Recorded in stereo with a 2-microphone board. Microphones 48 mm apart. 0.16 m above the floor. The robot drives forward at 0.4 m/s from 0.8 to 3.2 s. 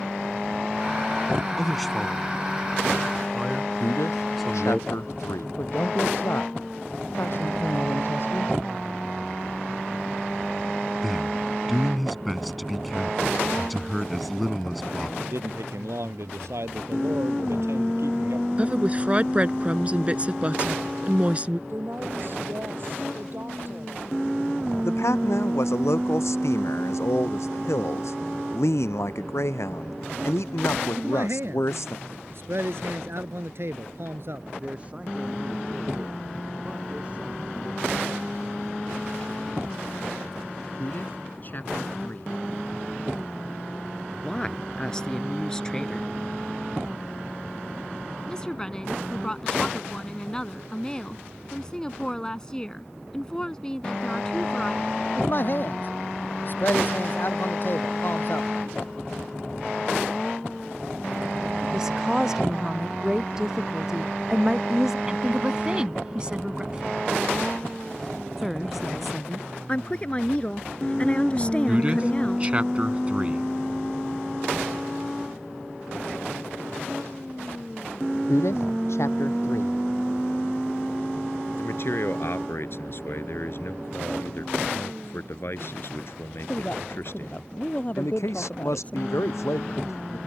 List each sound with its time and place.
1.6 s a man speaking: centre (ahead or behind)
3.8 s a man speaking: 80° left
5.6 s a woman speaking: 55° left (ahead or behind)
11.0 s a man speaking: centre (ahead or behind)
15.2 s a man speaking: 70° right (ahead or behind)
18.6 s a woman speaking: 30° right (ahead or behind)
21.7 s a woman speaking: 50° right (ahead or behind)
24.8 s a man speaking: 75° left (ahead or behind)
31.0 s a man speaking: 55° right (ahead or behind)
34.6 s a man speaking: 25° right (ahead or behind)
40.8 s a man speaking: 40° left (ahead or behind)
44.2 s a woman speaking: 15° left (ahead or behind)
48.3 s a woman speaking: 15° left (ahead or behind)
55.2 s a man speaking: 45° left (ahead or behind)
61.7 s a woman speaking: 10° right (ahead or behind)
65.1 s a woman speaking: 20° right (ahead or behind)
68.4 s a woman speaking: 5° right (ahead or behind)
69.7 s a woman speaking: 25° left (ahead or behind)
71.7 s a man speaking: 30° right (ahead or behind)
78.3 s a man speaking: 65° left (ahead or behind)
81.5 s a man speaking: 55° left (ahead or behind)
86.5 s a woman speaking: 30° left (ahead or behind)
88.0 s a man speaking: 80° left